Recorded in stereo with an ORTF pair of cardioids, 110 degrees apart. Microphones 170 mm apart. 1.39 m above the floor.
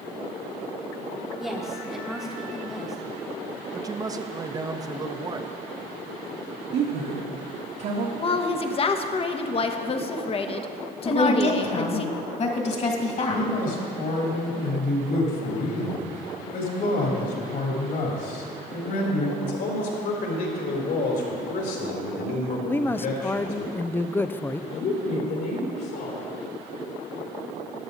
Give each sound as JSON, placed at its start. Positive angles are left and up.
{"t": 1.4, "sound": "a woman speaking", "azimuth_deg": 0, "distance_m": 1.3}
{"t": 3.7, "sound": "a man speaking", "azimuth_deg": -20, "distance_m": 1.0}
{"t": 6.7, "sound": "a woman speaking", "azimuth_deg": -65, "distance_m": 1.9}
{"t": 8.2, "sound": "a woman speaking", "azimuth_deg": 35, "distance_m": 1.2}
{"t": 11.1, "sound": "a woman speaking", "azimuth_deg": 40, "distance_m": 2.5}
{"t": 13.3, "sound": "a man speaking", "azimuth_deg": 60, "distance_m": 3.5}
{"t": 19.4, "sound": "a man speaking", "azimuth_deg": 65, "distance_m": 4.0}
{"t": 22.7, "sound": "a man speaking", "azimuth_deg": 10, "distance_m": 0.5}
{"t": 24.7, "sound": "a woman speaking", "azimuth_deg": 65, "distance_m": 4.0}